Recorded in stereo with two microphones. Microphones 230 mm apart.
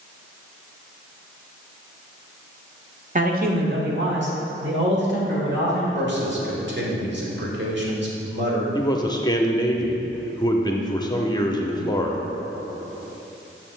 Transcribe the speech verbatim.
Human though he was, the old temper would often Narcissus contained these imprecations and muttered, He was a Scandinavian who had been for some years in Florida.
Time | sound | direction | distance
3.1 | a man speaking | 35° right (ahead or behind) | 1.2 m
6.0 | a man speaking | 50° right (ahead or behind) | 1.5 m
8.8 | a man speaking | 20° left (ahead or behind) | 0.6 m